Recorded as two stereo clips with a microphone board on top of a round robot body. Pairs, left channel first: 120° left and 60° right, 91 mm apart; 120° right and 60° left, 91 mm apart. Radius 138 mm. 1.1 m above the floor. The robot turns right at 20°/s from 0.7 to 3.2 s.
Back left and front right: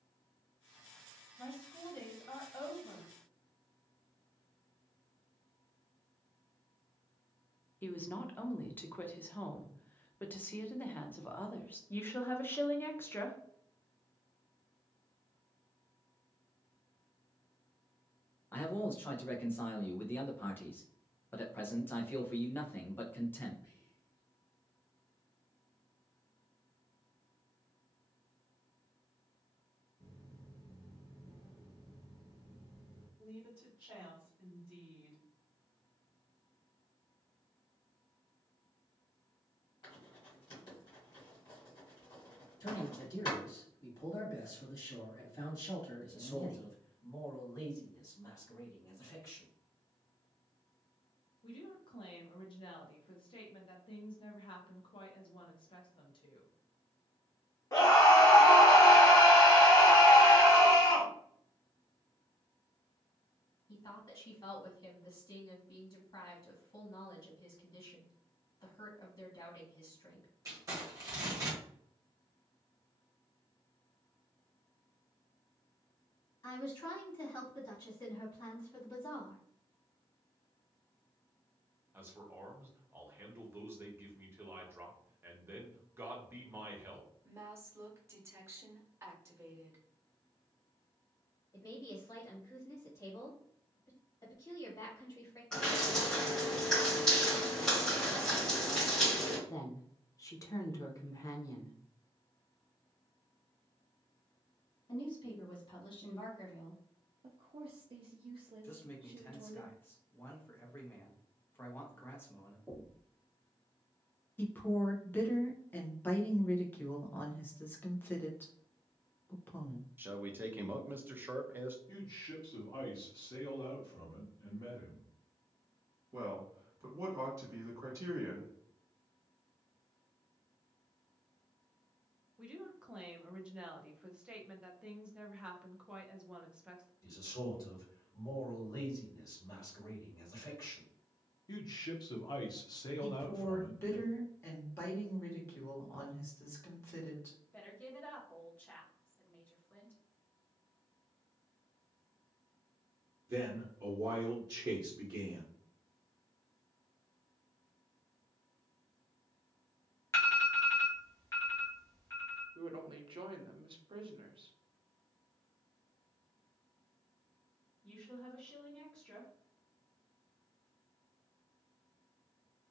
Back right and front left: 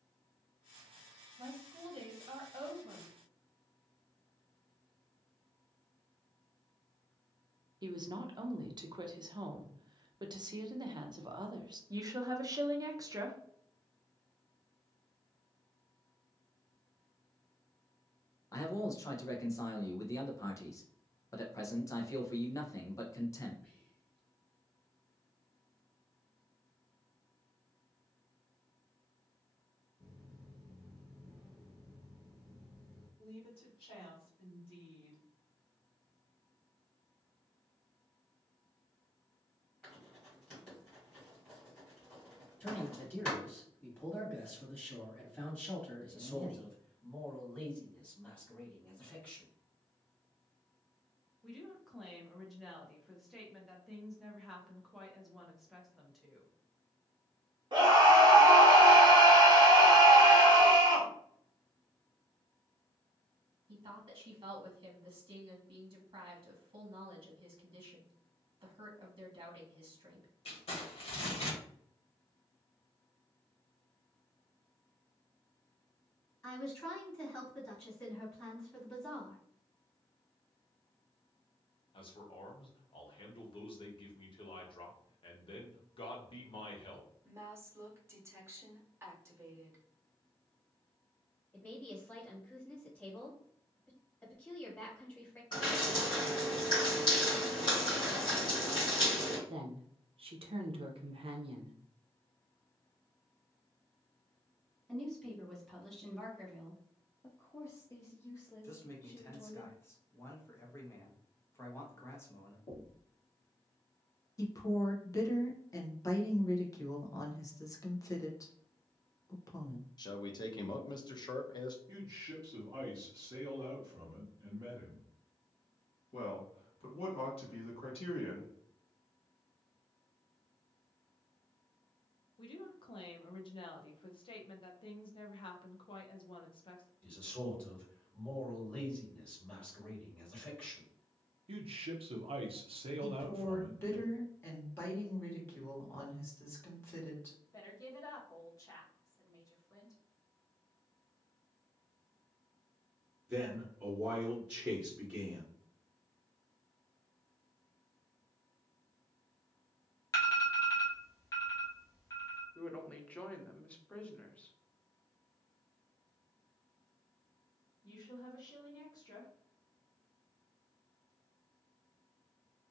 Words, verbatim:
My school days are over. He was not only to quit his home, but to see it in the hands of others. You shall have a shilling extra. I have always tried to reconcile you with the other parties, but at present I feel for you nothing but contempt. Leave it to chance, indeed. Turning to the Tyrians, we pulled our best for the shore and found shelter in a sort of moral laziness masquerading as affection. We do not claim originality for the statement that things never happen quite as one expects them to. He thought that she felt with him the sting of being deprived of full knowledge of his condition, the hurt of their doubting his strength. I was trying to help the Duchess in her plans for the bazaar. As for arms, I'll handle those they give me till I drop, and then God be my help. Mouse look detection activated. It may be a slight uncouthness at table, a peculiar backcountry frankness. Then she turned to her companion. A newspaper was published in Barkerville. Of course, these useless... Just make me ten scythes, one for every man, for I want the grass mown. He poured bitter and biting ridicule on his discomfited opponent. Shall we take him out? Mister Sharp asked. Huge ships of ice sailed out from it and met him. Well, but what ought to be the criterion? We do not claim originality for the statement that things never happen quite as one expects. It is a sort of moral laziness masquerading as affection. Huge ships of ice sailed out from it. He poured bitter and biting ridicule on his discomfited. Better give it up, old chap, said Major Flint. Then a wild chase began. We would only join them as prisoners. You shall have a shilling extra.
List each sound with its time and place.
1.4 s a woman speaking: 50° left, 1.3 m; by 3.1 s 85° left, 1.3 m
7.8 s a woman speaking: 55° left, 0.6 m
11.9 s a woman speaking: 65° left, 0.6 m
18.5 s a man speaking: 175° right, 0.7 m
23.6 s whispering: 170° left, 1.5 m
30.0 s footsteps: 150° left, 1.3 m; by 33.1 s 65° right, 1.3 m
33.2 s a woman speaking: 120° right, 1.1 m
39.8 s writing: 160° left, 1.6 m
42.6 s a man speaking: 170° left, 1.7 m
46.0 s a man speaking: 170° left, 1.8 m
51.4 s a woman speaking: 150° left, 0.8 m
57.7 s a scream: 70° left, 1.2 m
63.7 s a woman speaking: 90° left, 1.4 m
70.5 s crumpling: 115° right, 1.2 m
76.4 s a woman speaking: 175° left, 1.6 m
81.9 s a man speaking: 125° right, 1.0 m
87.2 s a woman speaking: straight ahead, 0.7 m
91.5 s a woman speaking: 170° left, 1.5 m
95.5 s dripping: 160° right, 1.4 m
99.5 s a woman speaking: 65° left, 0.7 m
104.9 s a woman speaking: 155° left, 1.3 m
107.2 s a woman speaking: 60° right, 0.6 m
108.6 s a man speaking: straight behind, 1.0 m
112.7 s knocking: 150° right, 1.1 m
114.4 s a woman speaking: 175° right, 0.7 m
120.0 s a man speaking: 120° right, 0.7 m
121.9 s a man speaking: 95° left, 1.0 m
126.1 s a man speaking: 120° right, 1.5 m
132.4 s a woman speaking: 140° right, 0.6 m
137.0 s a man speaking: 165° left, 1.6 m
141.5 s a man speaking: 75° left, 0.5 m
143.0 s a woman speaking: straight behind, 1.4 m
147.5 s a woman speaking: 170° right, 1.2 m
153.3 s a man speaking: 15° right, 0.7 m
160.1 s an alarm: 175° right, 0.7 m
162.6 s a woman speaking: 45° right, 0.7 m
167.8 s a woman speaking: 165° right, 1.1 m